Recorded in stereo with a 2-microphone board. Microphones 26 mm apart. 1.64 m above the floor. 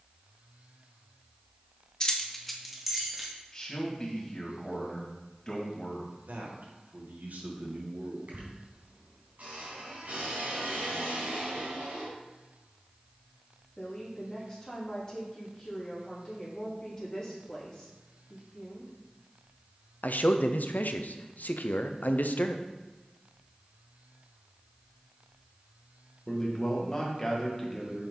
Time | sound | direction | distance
2.0 | keys jangling | 30° left (ahead or behind) | 0.7 m
3.5 | a man speaking | 20° left (ahead or behind) | 1.9 m
6.3 | a man speaking | 75° right (ahead or behind) | 1.7 m
8.3 | a squeak | 65° right (ahead or behind) | 3.5 m
13.8 | a woman speaking | 25° left (ahead or behind) | 3 m
20.0 | a man speaking | 80° left | 0.6 m
26.3 | a man speaking | 20° left (ahead or behind) | 1.8 m